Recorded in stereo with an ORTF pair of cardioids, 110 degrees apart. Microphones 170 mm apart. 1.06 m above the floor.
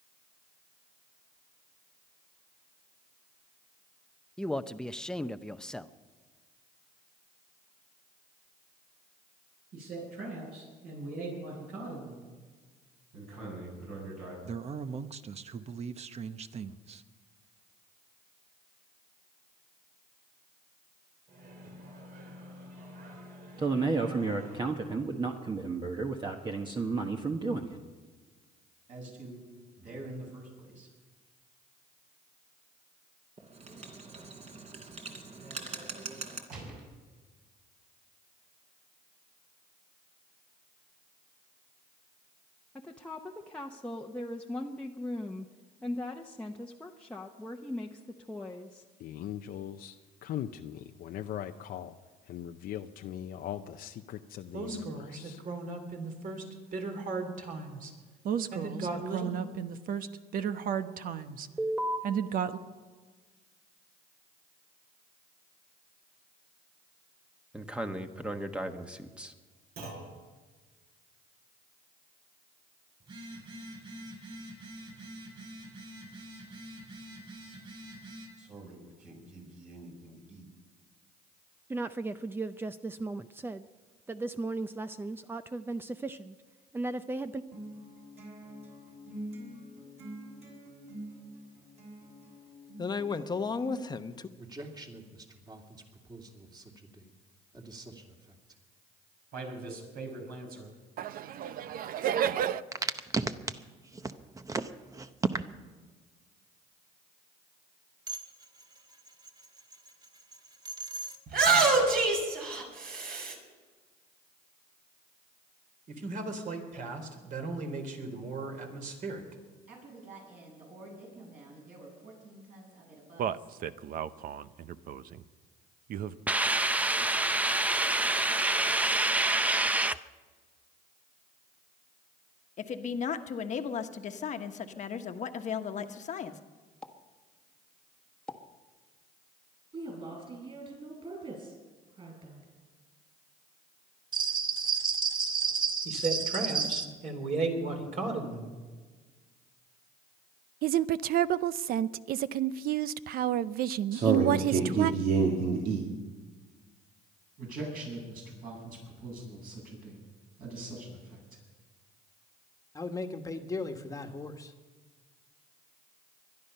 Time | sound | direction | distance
4.4 | a man speaking | 5° left | 0.7 m
9.7 | a man speaking | 60° right | 10 m
13.1 | a man speaking | 65° right | 8 m
14.4 | a man speaking | 40° right | 1.0 m
21.3 | a microwave | 60° right | 3 m
23.6 | a man speaking | 25° right | 1.3 m
28.9 | a man speaking | 50° right | 7.5 m
33.4 | writing | 40° right | 3 m
36.5 | a gunshot | 55° right | 7 m
42.8 | a woman speaking | 5° left | 1.0 m
49.0 | a man speaking | 70° left | 0.7 m
54.5 | a woman speaking | 55° right | 4 m
58.2 | a woman speaking | 60° right | 1.1 m
61.6 | an alarm | 10° right | 2.5 m
67.5 | a man speaking | 5° right | 1.3 m
69.8 | a clunk | 65° right | 8.5 m
73.0 | a phone buzzing | 35° right | 8 m
78.4 | a man speaking | 45° right | 5.5 m
81.7 | a woman speaking | 15° right | 0.5 m
87.5 | a guitar | 40° right | 6 m
92.8 | a man speaking | 25° left | 0.9 m
94.4 | a man speaking | 25° right | 2.5 m
99.3 | a man speaking | 65° right | 5.5 m
101.0 | laughter | 60° right | 0.8 m
102.7 | a crack | 20° right | 0.8 m
108.1 | dishes clattering | 25° right | 1.9 m
111.3 | a shout | 65° right | 6 m
115.9 | a man speaking | 50° right | 3.5 m
119.7 | a woman speaking | 55° right | 9 m
123.2 | a man speaking | 60° right | 0.8 m
126.3 | a hiss | 10° right | 0.5 m
132.6 | a woman speaking | 50° left | 1.3 m
136.8 | a pop | 5° left | 1.4 m
139.7 | a woman speaking | 35° right | 9.5 m
144.1 | a bell | 25° right | 2.0 m
145.8 | a man speaking | 45° right | 4 m
150.6 | a woman speaking | 65° right | 0.6 m
153.9 | a man speaking | 60° right | 2.5 m
157.4 | a man speaking | 55° right | 9.5 m
162.8 | a man speaking | 20° left | 1.5 m